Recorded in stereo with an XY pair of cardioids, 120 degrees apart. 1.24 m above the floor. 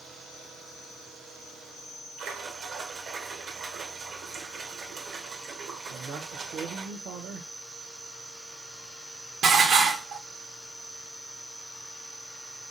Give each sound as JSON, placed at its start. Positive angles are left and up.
{"t": 2.2, "sound": "a splash", "azimuth_deg": -55, "distance_m": 1.2}
{"t": 5.9, "sound": "a man speaking", "azimuth_deg": -60, "distance_m": 1.3}
{"t": 9.4, "sound": "dishes clattering", "azimuth_deg": -65, "distance_m": 1.2}